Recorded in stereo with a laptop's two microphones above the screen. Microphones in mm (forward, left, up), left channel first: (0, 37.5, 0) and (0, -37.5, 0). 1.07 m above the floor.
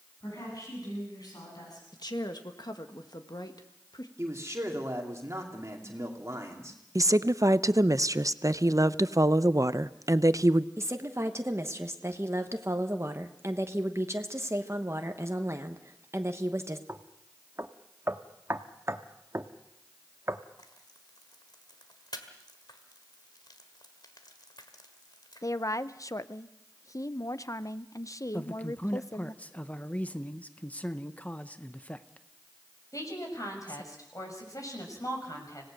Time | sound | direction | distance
0.2 | a woman speaking | 50° left (ahead or behind) | 9 m
1.9 | a woman speaking | 65° left (ahead or behind) | 1.7 m
4.2 | a man speaking | 40° right (ahead or behind) | 2.5 m
7.0 | a woman speaking | 45° right (ahead or behind) | 0.7 m
10.8 | a woman speaking | 40° right (ahead or behind) | 1.1 m
16.9 | knocking | 35° right (ahead or behind) | 1.0 m
20.6 | frying | 70° left (ahead or behind) | 1.7 m
25.4 | a woman speaking | 45° left (ahead or behind) | 0.6 m
28.3 | a man speaking | 20° left (ahead or behind) | 0.7 m
32.9 | a woman speaking | 50° left (ahead or behind) | 6.5 m